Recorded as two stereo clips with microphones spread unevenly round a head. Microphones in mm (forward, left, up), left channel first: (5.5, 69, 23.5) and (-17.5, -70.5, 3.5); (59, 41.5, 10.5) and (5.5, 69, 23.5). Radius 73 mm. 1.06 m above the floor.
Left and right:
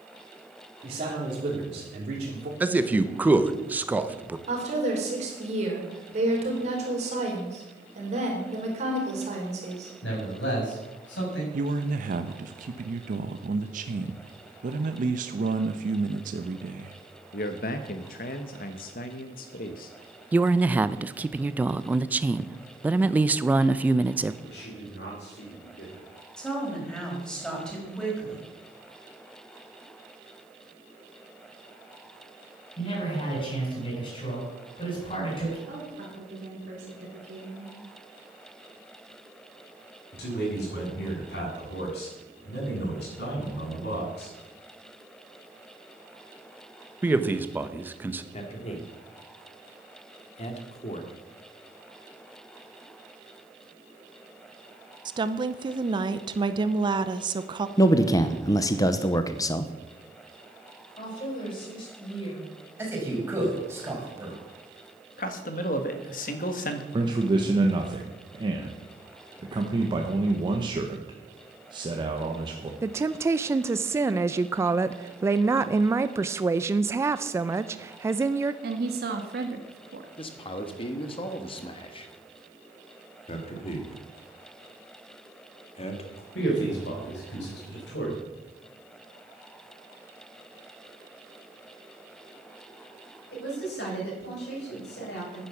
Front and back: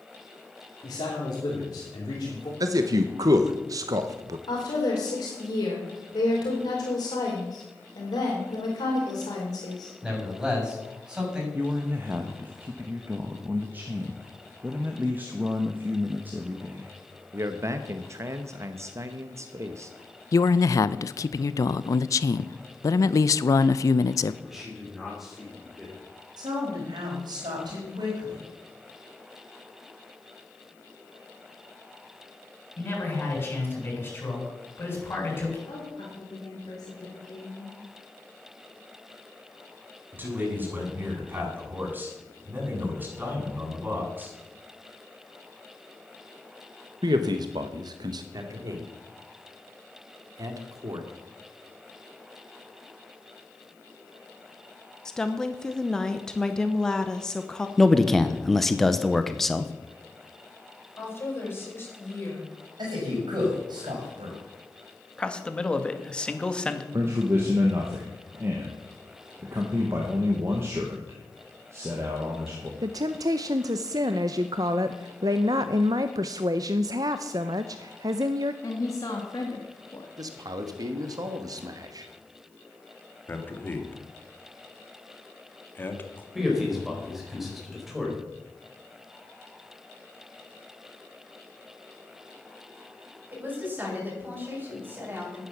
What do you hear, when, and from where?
0.8 s a man speaking: 50° right, 3 m; by 2.5 s 70° right, 3.5 m
2.6 s a man speaking: 170° right, 0.9 m
4.5 s a woman speaking: 55° right, 4 m
10.0 s a man speaking: 75° left, 7 m
11.5 s a man speaking: 130° right, 0.8 m
17.3 s a man speaking: 110° left, 0.9 m
20.3 s a man speaking: 25° right, 0.5 m
24.4 s a man speaking: 65° left, 4.5 m
26.4 s a woman speaking: 165° left, 5 m
32.8 s a man speaking: 25° left, 7.5 m
35.7 s a woman speaking: 65° right, 4 m
40.1 s a man speaking: 95° left, 8 m
47.0 s a man speaking: 175° right, 1.0 m
48.3 s a man speaking: 130° left, 2.5 m
55.0 s a woman speaking: 90° right, 0.9 m
57.8 s a man speaking: 30° left, 0.8 m
61.0 s a woman speaking: 25° left, 7 m
62.8 s a man speaking: 175° right, 5.5 m
65.2 s a man speaking: 45° left, 1.6 m
66.9 s a man speaking: 145° right, 1.3 m
72.8 s a woman speaking: 165° right, 0.5 m
78.6 s a woman speaking: 80° right, 1.4 m
80.2 s a man speaking: 135° left, 1.3 m
83.3 s a man speaking: 30° left, 2.5 m
86.3 s a man speaking: 65° left, 4 m
93.3 s a woman speaking: 95° left, 7.5 m